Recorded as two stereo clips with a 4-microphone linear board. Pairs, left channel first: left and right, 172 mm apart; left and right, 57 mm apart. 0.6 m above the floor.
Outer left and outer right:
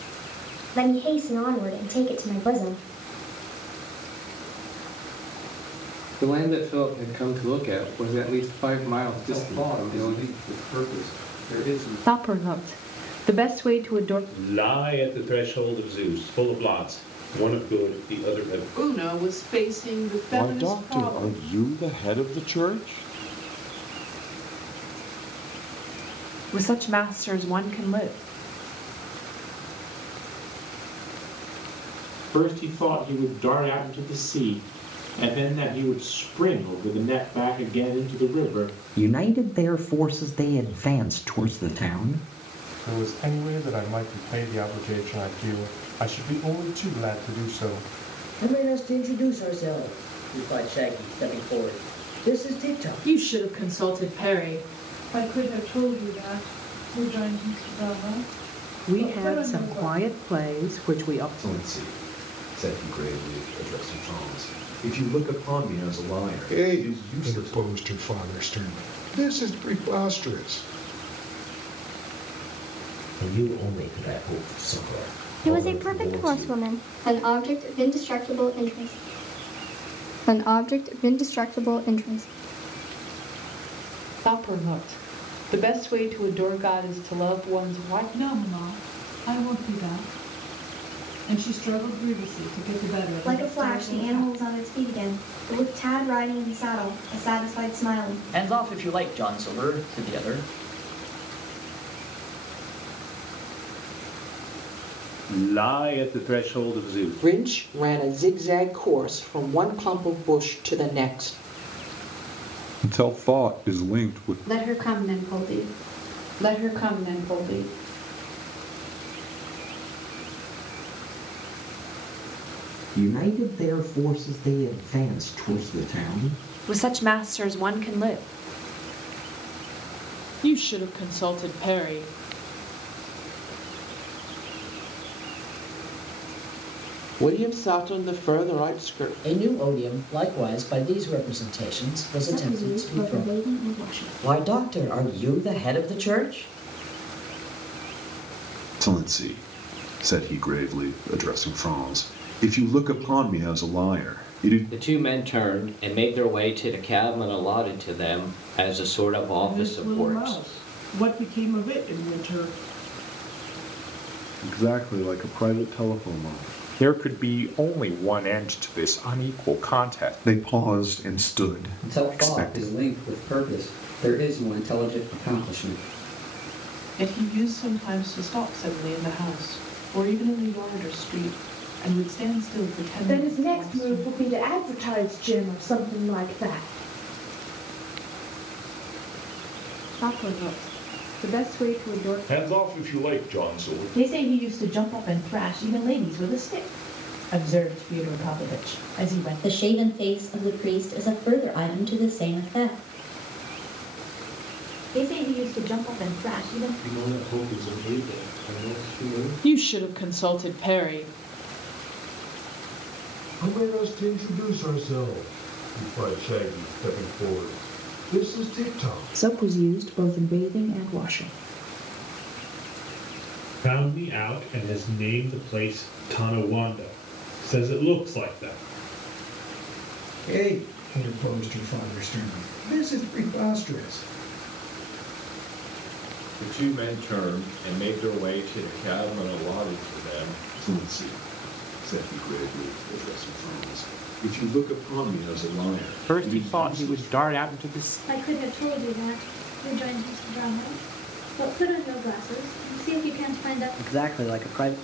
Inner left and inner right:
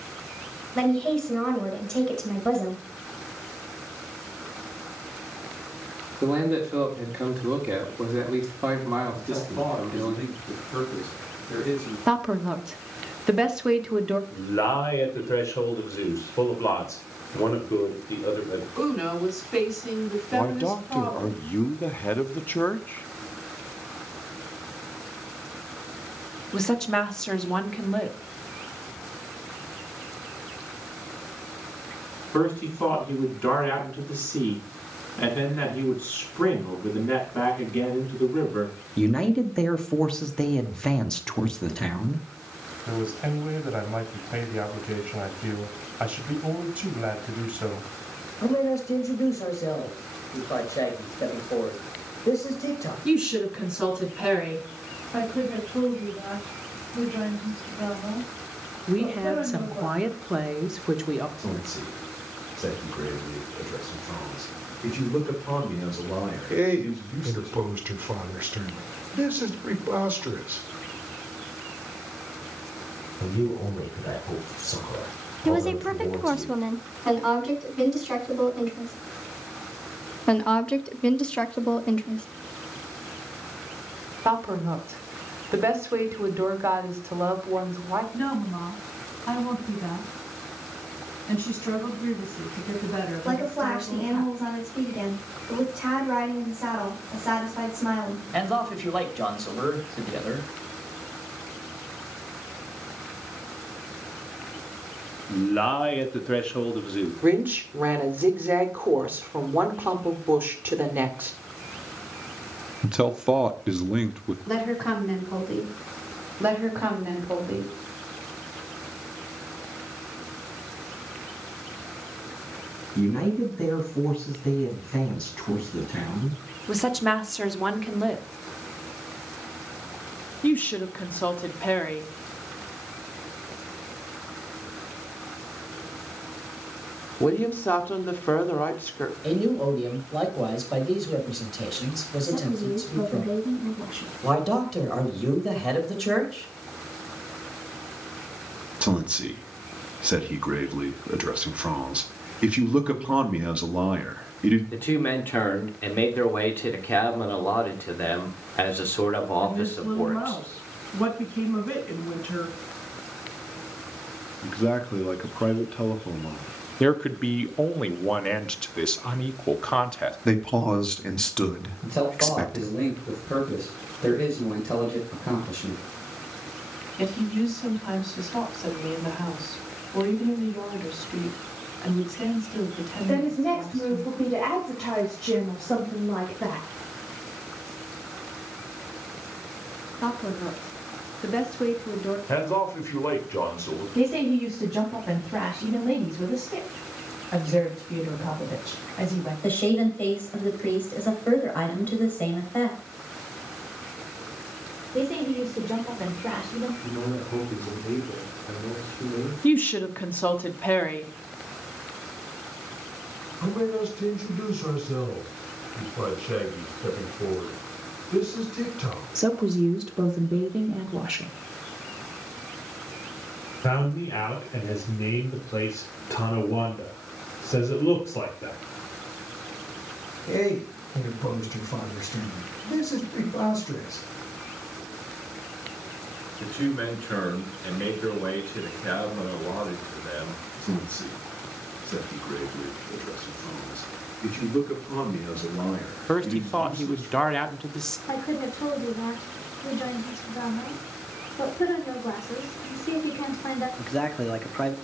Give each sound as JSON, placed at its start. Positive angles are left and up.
{"t": 0.8, "sound": "a woman speaking", "side_deg": 10, "distance_m": 2.5}
{"t": 6.2, "sound": "a man speaking", "side_deg": -15, "distance_m": 1.6}
{"t": 9.2, "sound": "a man speaking", "side_deg": 20, "distance_m": 4.5}
{"t": 12.1, "sound": "a woman speaking", "side_deg": -10, "distance_m": 1.3}
{"t": 14.3, "sound": "a man speaking", "side_deg": 65, "distance_m": 2.5}
{"t": 18.8, "sound": "a woman speaking", "side_deg": 0, "distance_m": 3.5}
{"t": 20.3, "sound": "a man speaking", "side_deg": 30, "distance_m": 0.7}
{"t": 26.5, "sound": "a woman speaking", "side_deg": 10, "distance_m": 1.0}
{"t": 32.3, "sound": "a man speaking", "side_deg": 25, "distance_m": 6.0}
{"t": 39.0, "sound": "a man speaking", "side_deg": 10, "distance_m": 1.0}
{"t": 42.9, "sound": "a man speaking", "side_deg": -15, "distance_m": 3.0}
{"t": 48.4, "sound": "a man speaking", "side_deg": 70, "distance_m": 3.0}
{"t": 53.0, "sound": "a woman speaking", "side_deg": -10, "distance_m": 5.0}
{"t": 55.1, "sound": "a woman speaking", "side_deg": 5, "distance_m": 3.5}
{"t": 58.9, "sound": "a woman speaking", "side_deg": -15, "distance_m": 1.2}
{"t": 61.4, "sound": "a man speaking", "side_deg": 0, "distance_m": 2.0}
{"t": 66.5, "sound": "a man speaking", "side_deg": -30, "distance_m": 1.8}
{"t": 73.2, "sound": "a man speaking", "side_deg": 75, "distance_m": 3.0}
{"t": 75.5, "sound": "a woman speaking", "side_deg": -10, "distance_m": 0.7}
{"t": 77.0, "sound": "a woman speaking", "side_deg": 0, "distance_m": 4.5}
{"t": 80.3, "sound": "a woman speaking", "side_deg": 15, "distance_m": 0.8}
{"t": 84.2, "sound": "a woman speaking", "side_deg": -45, "distance_m": 1.5}
{"t": 88.1, "sound": "a woman speaking", "side_deg": 30, "distance_m": 5.0}
{"t": 93.2, "sound": "a woman speaking", "side_deg": -5, "distance_m": 3.5}
{"t": 98.3, "sound": "a man speaking", "side_deg": 5, "distance_m": 2.0}
{"t": 105.3, "sound": "a man speaking", "side_deg": 15, "distance_m": 1.0}
{"t": 107.2, "sound": "a woman speaking", "side_deg": -30, "distance_m": 1.6}
{"t": 112.8, "sound": "a man speaking", "side_deg": -15, "distance_m": 0.6}
{"t": 114.5, "sound": "a woman speaking", "side_deg": 5, "distance_m": 4.5}
{"t": 116.4, "sound": "a woman speaking", "side_deg": -30, "distance_m": 1.9}
{"t": 123.0, "sound": "a man speaking", "side_deg": 20, "distance_m": 4.0}
{"t": 126.7, "sound": "a woman speaking", "side_deg": 0, "distance_m": 0.9}
{"t": 130.4, "sound": "a woman speaking", "side_deg": 30, "distance_m": 0.9}
{"t": 137.2, "sound": "a woman speaking", "side_deg": 35, "distance_m": 1.1}
{"t": 139.2, "sound": "a man speaking", "side_deg": 0, "distance_m": 2.5}
{"t": 142.2, "sound": "a woman speaking", "side_deg": -5, "distance_m": 5.5}
{"t": 144.2, "sound": "a man speaking", "side_deg": 0, "distance_m": 2.5}
{"t": 148.8, "sound": "a man speaking", "side_deg": -20, "distance_m": 1.2}
{"t": 154.7, "sound": "a man speaking", "side_deg": 35, "distance_m": 1.8}
{"t": 159.4, "sound": "a woman speaking", "side_deg": 25, "distance_m": 5.5}
{"t": 164.4, "sound": "a man speaking", "side_deg": 15, "distance_m": 0.8}
{"t": 166.8, "sound": "a man speaking", "side_deg": 15, "distance_m": 0.8}
{"t": 170.2, "sound": "a man speaking", "side_deg": 10, "distance_m": 1.0}
{"t": 171.8, "sound": "a man speaking", "side_deg": 20, "distance_m": 2.5}
{"t": 177.0, "sound": "a woman speaking", "side_deg": 5, "distance_m": 3.5}
{"t": 183.1, "sound": "a woman speaking", "side_deg": 10, "distance_m": 3.0}
{"t": 190.0, "sound": "a woman speaking", "side_deg": 20, "distance_m": 1.2}
{"t": 192.3, "sound": "a man speaking", "side_deg": 50, "distance_m": 2.0}
{"t": 193.9, "sound": "a woman speaking", "side_deg": 5, "distance_m": 3.5}
{"t": 199.4, "sound": "a woman speaking", "side_deg": 30, "distance_m": 3.5}
{"t": 204.9, "sound": "a woman speaking", "side_deg": 0, "distance_m": 2.0}
{"t": 206.8, "sound": "a man speaking", "side_deg": 30, "distance_m": 5.0}
{"t": 209.4, "sound": "a woman speaking", "side_deg": 30, "distance_m": 1.0}
{"t": 213.4, "sound": "a man speaking", "side_deg": -10, "distance_m": 4.5}
{"t": 219.2, "sound": "a woman speaking", "side_deg": -15, "distance_m": 1.1}
{"t": 223.6, "sound": "a man speaking", "side_deg": 60, "distance_m": 2.0}
{"t": 230.3, "sound": "a man speaking", "side_deg": 70, "distance_m": 2.5}
{"t": 236.4, "sound": "a man speaking", "side_deg": 20, "distance_m": 6.0}
{"t": 240.6, "sound": "a man speaking", "side_deg": 25, "distance_m": 5.5}
{"t": 246.1, "sound": "a man speaking", "side_deg": 10, "distance_m": 0.9}
{"t": 248.1, "sound": "a woman speaking", "side_deg": 60, "distance_m": 2.0}
{"t": 253.8, "sound": "a man speaking", "side_deg": 15, "distance_m": 1.1}